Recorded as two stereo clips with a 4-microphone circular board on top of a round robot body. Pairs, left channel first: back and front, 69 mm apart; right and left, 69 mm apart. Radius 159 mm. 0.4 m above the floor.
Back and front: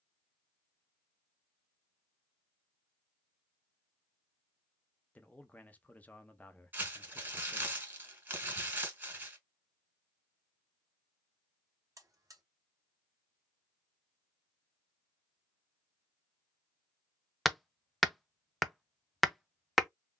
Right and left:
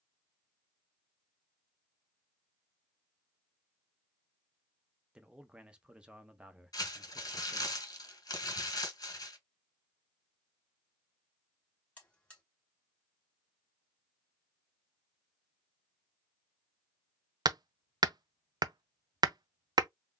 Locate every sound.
5.2 s a man speaking: 145° left, 0.9 m
6.7 s crumpling: 60° right, 2 m
12.0 s a buzzer: 20° right, 2 m
17.4 s hammering: 90° left, 0.6 m